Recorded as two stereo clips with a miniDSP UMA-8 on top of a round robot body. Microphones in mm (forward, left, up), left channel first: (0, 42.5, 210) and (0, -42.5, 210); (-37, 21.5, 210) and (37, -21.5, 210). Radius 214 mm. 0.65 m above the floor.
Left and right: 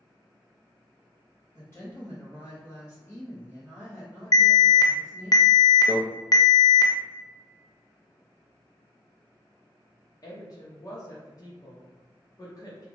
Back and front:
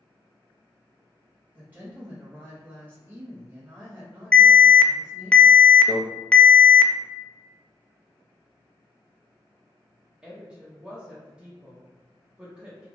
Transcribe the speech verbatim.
A gentleman arrived last evening, and I have not yet learned his name. Yo, Everton was at the depot, but could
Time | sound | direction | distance
1.6 | a woman speaking | 30° left | 1.4 m
4.3 | an alarm | 80° left | 0.6 m
5.9 | a microwave | 25° left | 0.8 m
10.2 | a woman speaking | 50° left | 0.9 m